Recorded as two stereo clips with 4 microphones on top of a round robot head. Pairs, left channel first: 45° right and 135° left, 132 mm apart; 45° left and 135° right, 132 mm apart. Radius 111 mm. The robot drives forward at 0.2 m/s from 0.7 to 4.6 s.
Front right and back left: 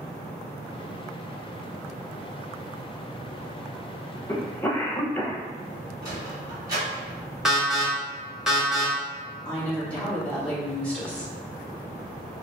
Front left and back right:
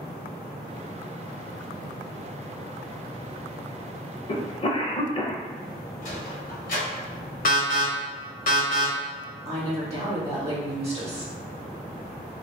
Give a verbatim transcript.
I never doubted that lady used us.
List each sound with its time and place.
4.3 s a cough: 20° left, 0.6 m; by 5.4 s 25° left, 0.6 m
6.0 s a sliding door: 70° left, 1.1 m
7.5 s an alarm: 50° left, 0.9 m
9.4 s a woman speaking: 120° right, 1.2 m